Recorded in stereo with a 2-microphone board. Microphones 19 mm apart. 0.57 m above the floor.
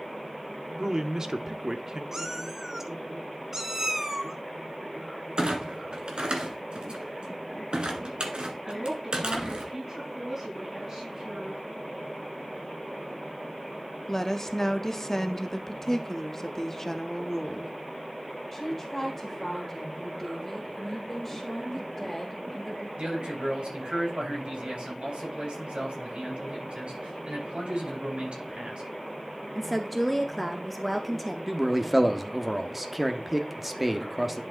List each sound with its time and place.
0.8 s a man speaking: 30° right (ahead or behind), 0.8 m
2.1 s a cat meowing: 20° right (ahead or behind), 1.0 m
5.4 s a clunk: 50° right (ahead or behind), 1.6 m
8.7 s a woman speaking: 50° right (ahead or behind), 4.5 m
14.1 s a woman speaking: 20° left (ahead or behind), 0.9 m
18.5 s a woman speaking: 15° left (ahead or behind), 3 m
23.0 s a man speaking: 70° right (ahead or behind), 3.5 m
29.6 s a woman speaking: centre (ahead or behind), 0.8 m
31.5 s a man speaking: 5° right (ahead or behind), 0.9 m